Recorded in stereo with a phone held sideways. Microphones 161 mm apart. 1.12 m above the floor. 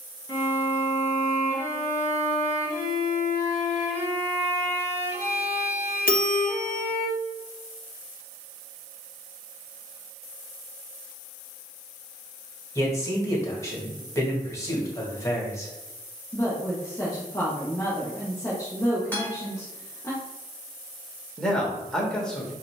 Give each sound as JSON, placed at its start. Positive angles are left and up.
{"t": 0.3, "sound": "a violin", "side_deg": 25, "distance_m": 1.8}
{"t": 6.1, "sound": "a bell", "side_deg": 60, "distance_m": 0.6}
{"t": 12.8, "sound": "a man speaking", "side_deg": 20, "distance_m": 1.6}
{"t": 16.3, "sound": "a woman speaking", "side_deg": 15, "distance_m": 1.1}
{"t": 19.1, "sound": "a guitar", "side_deg": 10, "distance_m": 2.5}
{"t": 21.4, "sound": "a man speaking", "side_deg": 5, "distance_m": 1.3}